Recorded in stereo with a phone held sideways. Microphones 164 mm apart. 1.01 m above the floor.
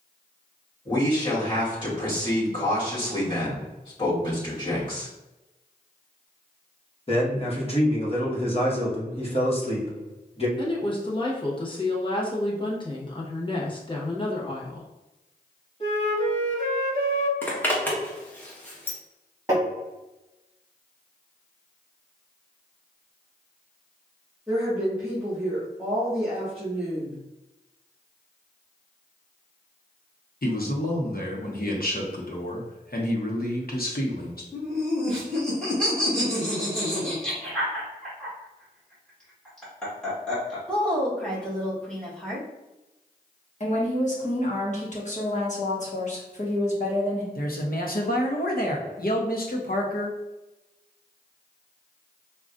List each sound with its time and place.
0.8 s a man speaking: 30° left (ahead or behind), 1.9 m
7.1 s a man speaking: 35° left (ahead or behind), 1.3 m
10.6 s a woman speaking: 30° left (ahead or behind), 1.0 m
15.8 s a flute: 40° left (ahead or behind), 1.1 m
17.4 s a zipper: 10° left (ahead or behind), 1.1 m
19.5 s tapping: 20° right (ahead or behind), 1.5 m
24.5 s a woman speaking: 5° right (ahead or behind), 1.9 m
30.4 s a man speaking: 65° left (ahead or behind), 0.9 m
34.5 s laughter: 5° left (ahead or behind), 1.5 m
40.7 s a woman speaking: 5° left (ahead or behind), 1.4 m
43.6 s a woman speaking: 45° left (ahead or behind), 1.1 m
47.4 s a man speaking: 60° left (ahead or behind), 0.8 m